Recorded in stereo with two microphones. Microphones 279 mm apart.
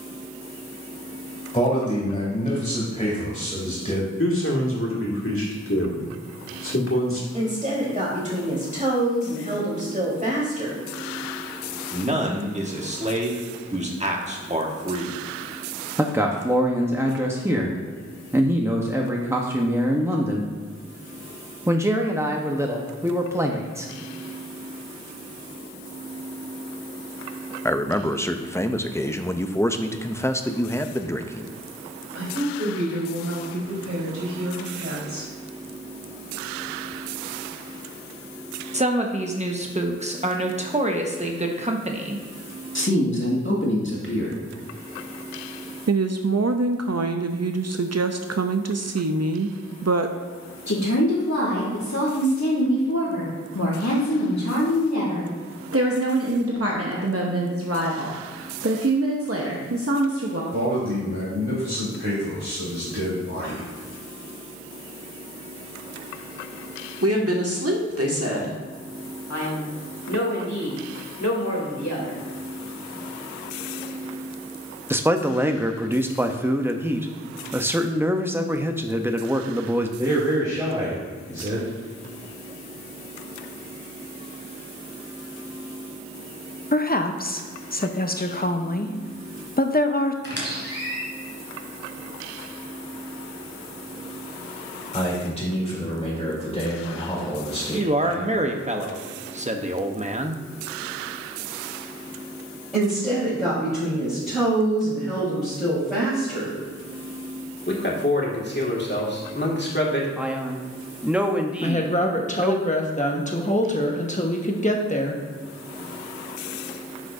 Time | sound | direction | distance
1.5 | a man speaking | 20° left (ahead or behind) | 2.5 m
4.2 | a man speaking | 50° left (ahead or behind) | 2.0 m
7.3 | a woman speaking | 25° right (ahead or behind) | 4 m
11.9 | a man speaking | 25° right (ahead or behind) | 1.5 m
16.0 | a man speaking | 10° right (ahead or behind) | 0.9 m
21.7 | a man speaking | 10° right (ahead or behind) | 0.9 m
27.6 | a man speaking | 10° left (ahead or behind) | 0.5 m
32.1 | a woman speaking | 50° right (ahead or behind) | 4 m
38.7 | a woman speaking | 25° right (ahead or behind) | 1.1 m
42.8 | a man speaking | 45° left (ahead or behind) | 1.8 m
45.9 | a woman speaking | 60° right (ahead or behind) | 0.5 m
50.7 | a woman speaking | 70° left (ahead or behind) | 1.8 m
55.7 | a woman speaking | 55° right (ahead or behind) | 1.0 m
60.5 | a man speaking | 65° right (ahead or behind) | 3.5 m
67.0 | a woman speaking | 55° right (ahead or behind) | 1.8 m
69.3 | a man speaking | 70° left (ahead or behind) | 3 m
74.9 | a man speaking | 10° right (ahead or behind) | 0.7 m
80.0 | a man speaking | 15° right (ahead or behind) | 2.5 m
86.7 | a woman speaking | 30° left (ahead or behind) | 0.7 m
90.2 | a squeak | 40° right (ahead or behind) | 2 m
94.9 | a man speaking | 20° left (ahead or behind) | 3 m
97.7 | a man speaking | 25° right (ahead or behind) | 0.8 m
102.7 | a woman speaking | centre (ahead or behind) | 4 m
107.7 | a man speaking | 40° left (ahead or behind) | 1.9 m
110.2 | a man speaking | 5° right (ahead or behind) | 0.9 m
111.6 | a woman speaking | 25° left (ahead or behind) | 1.1 m